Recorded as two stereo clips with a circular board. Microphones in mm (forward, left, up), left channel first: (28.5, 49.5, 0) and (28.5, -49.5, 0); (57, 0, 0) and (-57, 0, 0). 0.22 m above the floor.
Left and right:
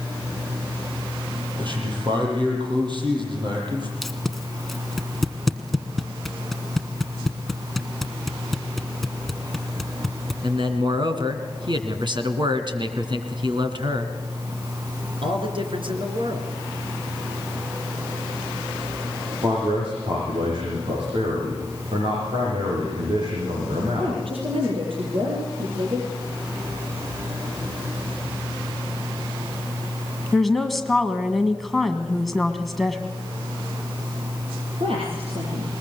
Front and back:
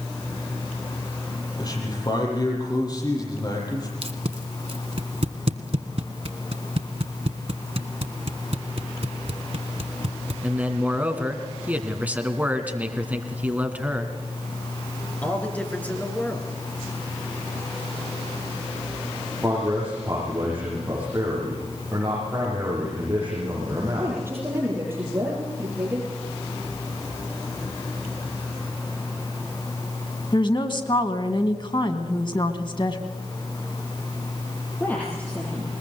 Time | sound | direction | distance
1.6 | a man speaking | 50° right | 7.5 m
4.0 | tape being pulled | straight behind | 1.0 m
10.4 | a man speaking | 105° right | 2 m
15.2 | a man speaking | 75° right | 3.5 m
19.4 | a man speaking | 105° right | 9.5 m
24.0 | a woman speaking | 110° right | 6 m
30.3 | a woman speaking | straight ahead | 1.8 m
34.8 | a woman speaking | 75° right | 5.5 m